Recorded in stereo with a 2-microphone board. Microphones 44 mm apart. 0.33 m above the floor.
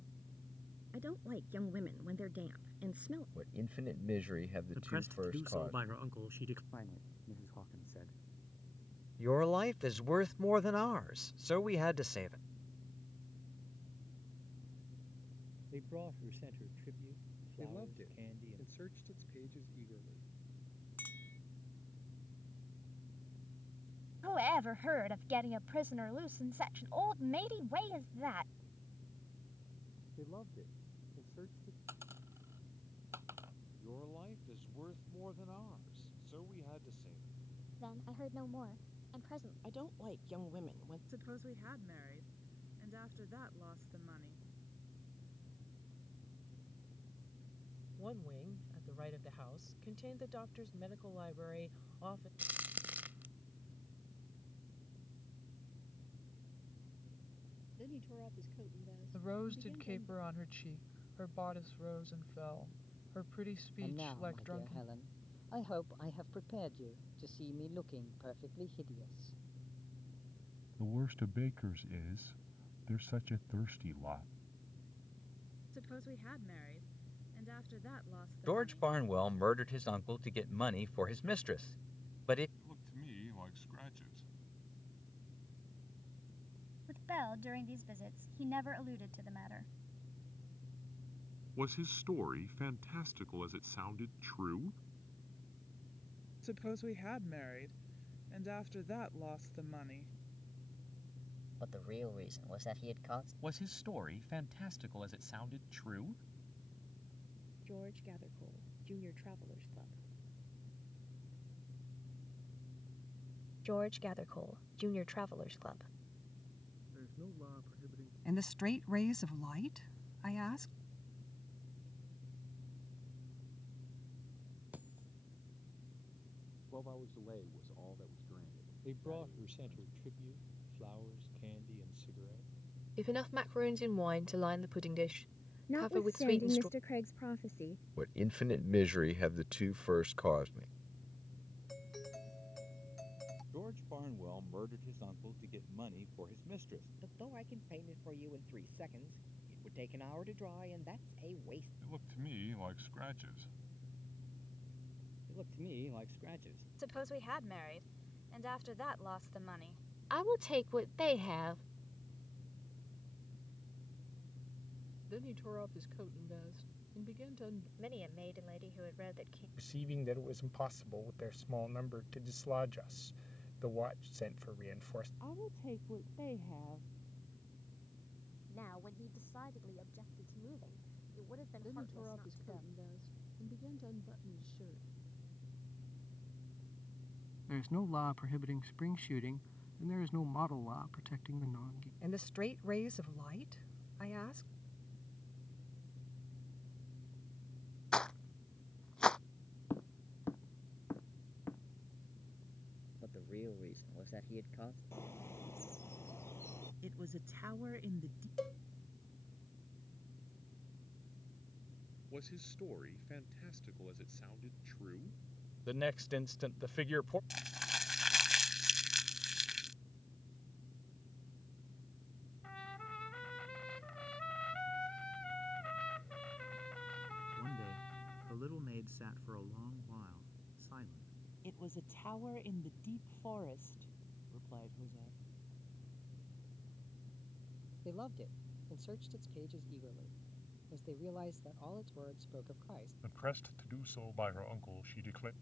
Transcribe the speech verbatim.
I don't like young women when they're damp and smell. What infinite misery have the two first caused? Pressed to do so by her uncle, she declined. Finally, Missus Hawkins said, "Your life is worth more than ours, so we had to save it." They brought her sent her tribute, flowers, they loved it, candy, and, and searched its pages eagerly. Who ever heard of getting a prisoner loose in such an old matey way as that? They loved it and searched its... Your life is worth more than ours, so we had to save it. Then I heard no more, and presently... I don't like young women when... Suppose we had married, and after that lost the money. One wing, at the right of the house, contained the doctor's medical library, office... Then he tore off his coat and vest. The rose did caper on her cheek, her bodice rose and fell, her pretty speech and now, like my drunken... dear Helen, I hope I have prepared you to see me looking perfectly hideous. The worst of bakers is, they're such a thirsty lot. Suppose we had married, and after that lost the George money. Barnwell murdered his uncle to get money for his mistress, but it looked to me like scratches. With Belle during these visits, he never alluded to the matter. Was his story, fantastical as it sounded, true? Suppose we had married, and after that lost the money. But the real reason was that he had caught... Was his story, fantastical as it sounded, true? George Gathercole, Junior Travelers Club. George Gathercole, Junior Travelers Club. There's no law prohibiting... In the straight rays of light? I asked. Twelve hours delay was all that was granted. They brought her sent her tribute, flowers, candy, and cigarettes. If enough macaroons in wine to line the pudding dish, cover with sweet and Mister Craig's prophecy. What infinite misery have the two first caused me? George Barnwell murdered his uncle to get money for his mistress. But though I can paint it for you in three seconds, it would take an hour to dry, and that's a waste. It looked to me like scratches. It looked to me like scratches. Suppose we had married, and after that lost the money. I will take what they have. Then he tore off his coat and vest, and began to... Un Many a maiden lady who had read that King... Perceiving that it was impossible with their small number to dislodge us, the watch sent for reinforcements. I will take what they have. Now, when he decidedly objected to moving, it would have been then heartless not to... Then he tore off his coat and vest, and began to unbutton his shirt. There is no law prohibiting spring shooting, and there is no model law protecting the non-gay. In the straight rays of light? I asked. But the real reason was that he had caught... It was a tower in the deep... Was his story, fantastical as it sounded, true? The next instant, the figure... Por One day, the little maid sat for a long while, silent. It was a tower in the deep forest, replied Jose. They loved it and searched its pages eagerly, as they realized that all its words spoke of Christ. And pressed to do so by her uncle, she declared...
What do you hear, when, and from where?
0.9 s a woman speaking: 60° right (ahead or behind); by 3.2 s 30° right (ahead or behind)
3.4 s a man speaking: 35° right (ahead or behind)
4.8 s a man speaking: 70° right (ahead or behind)
6.7 s a man speaking: 55° left (ahead or behind)
9.2 s a man speaking: 10° right (ahead or behind)
15.7 s a man speaking: 60° right (ahead or behind)
17.6 s a man speaking: 55° left (ahead or behind)
21.0 s a clink: 50° left (ahead or behind)
24.2 s a woman speaking: 45° right (ahead or behind)
30.2 s a man speaking: 60° left (ahead or behind)
31.9 s a dropped coin: 85° right
33.8 s a man speaking: 10° left (ahead or behind)
37.8 s a woman speaking: 5° right (ahead or behind)
39.6 s a woman speaking: 10° right (ahead or behind)
41.1 s a woman speaking: 75° right (ahead or behind)
48.0 s a woman speaking: centre (ahead or behind)
52.4 s a crack: 45° right (ahead or behind)
57.8 s a woman speaking: 20° left (ahead or behind)
59.1 s a woman speaking: 35° left (ahead or behind)
63.8 s a man speaking: 25° left (ahead or behind)
70.8 s a man speaking: 50° right (ahead or behind)
75.7 s a woman speaking: 15° left (ahead or behind)
78.5 s a man speaking: 25° left (ahead or behind)
82.6 s a man speaking: 15° left (ahead or behind)
86.9 s a woman speaking: 55° right (ahead or behind)
91.6 s a man speaking: 60° right (ahead or behind)
96.4 s a woman speaking: centre (ahead or behind)
101.6 s a man speaking: 15° right (ahead or behind)
103.4 s a man speaking: 15° right (ahead or behind)
107.7 s a woman speaking: 20° right (ahead or behind)
113.7 s a woman speaking: 15° left (ahead or behind)
116.9 s a man speaking: 55° right (ahead or behind)
118.2 s a woman speaking: 10° left (ahead or behind)
124.7 s a dropped coin: 40° right (ahead or behind)
126.7 s a man speaking: 35° left (ahead or behind)
128.8 s a man speaking: 20° right (ahead or behind)
133.0 s a woman speaking: 20° right (ahead or behind)
135.7 s a woman speaking: 70° left (ahead or behind)
138.0 s a man speaking: 20° right (ahead or behind)
141.7 s a doorbell: 5° left (ahead or behind)
143.5 s a man speaking: 80° right
147.0 s a man speaking: 40° right (ahead or behind)
151.8 s a man speaking: 45° right (ahead or behind)
155.3 s a man speaking: 60° right (ahead or behind)
156.8 s a woman speaking: centre (ahead or behind)
160.1 s a woman speaking: 20° right (ahead or behind)
165.1 s a woman speaking: 25° right (ahead or behind)
167.8 s a woman speaking: 25° right (ahead or behind)
169.6 s a man speaking: 5° left (ahead or behind)
175.2 s a woman speaking: 60° left (ahead or behind)
178.5 s a woman speaking: 50° left (ahead or behind)
181.6 s a woman speaking: 20° left (ahead or behind)
187.5 s a man speaking: 35° left (ahead or behind)
192.0 s a woman speaking: 30° left (ahead or behind)
197.9 s a rattle: 15° left (ahead or behind)
199.7 s footsteps: 55° left (ahead or behind)
203.0 s a man speaking: 45° left (ahead or behind)
204.9 s a bird: 75° left (ahead or behind)
206.8 s a man speaking: 70° right (ahead or behind)
208.4 s a cowbell: 10° left (ahead or behind)
212.1 s a man speaking: 15° left (ahead or behind)
215.7 s a man speaking: centre (ahead or behind)
217.3 s crumpling: 5° right (ahead or behind)
222.4 s a trumpet: 20° left (ahead or behind)
227.4 s a man speaking: 60° right (ahead or behind)
231.4 s a man speaking: 55° left (ahead or behind)
237.8 s a man speaking: 10° right (ahead or behind)
243.0 s a man speaking: 45° left (ahead or behind)